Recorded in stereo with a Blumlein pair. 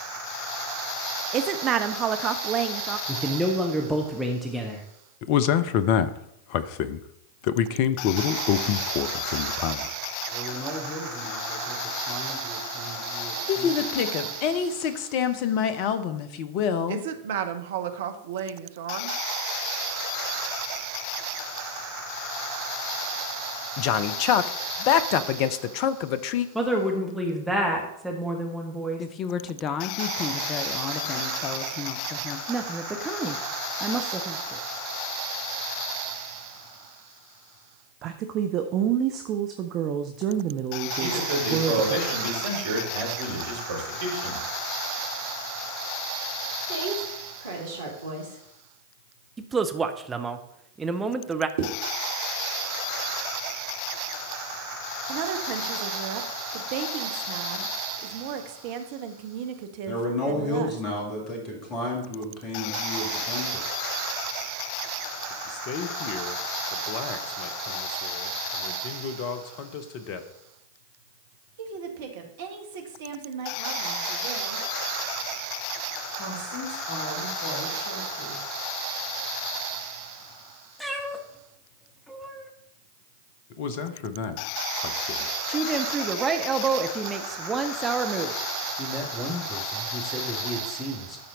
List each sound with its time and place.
1.3 s a woman speaking: 30° right, 0.6 m
3.1 s a man speaking: 5° left, 0.9 m
5.2 s a man speaking: 45° left, 0.6 m
10.3 s a man speaking: 25° left, 3 m
13.5 s a woman speaking: 45° left, 0.8 m
16.9 s a woman speaking: 60° right, 0.9 m
23.8 s a man speaking: 45° left, 0.5 m
26.6 s a woman speaking: straight ahead, 1.4 m
29.0 s a woman speaking: 30° left, 0.7 m
32.5 s a woman speaking: 10° right, 0.8 m
38.0 s a woman speaking: 35° right, 0.7 m
41.0 s a man speaking: 60° right, 3.5 m
46.7 s a woman speaking: 65° right, 2 m
49.4 s a man speaking: 15° right, 0.9 m
51.6 s a zipper: 65° right, 1.8 m
55.1 s a woman speaking: 45° right, 1.0 m
59.9 s a man speaking: 30° left, 2.5 m
65.3 s a man speaking: 45° left, 1.0 m
71.6 s a woman speaking: 55° right, 1.8 m
76.2 s a woman speaking: 50° left, 5 m
80.8 s a cat meowing: 5° left, 1.2 m
83.5 s a man speaking: 50° left, 0.9 m
85.5 s a woman speaking: 15° right, 0.7 m
88.8 s a man speaking: 20° left, 2 m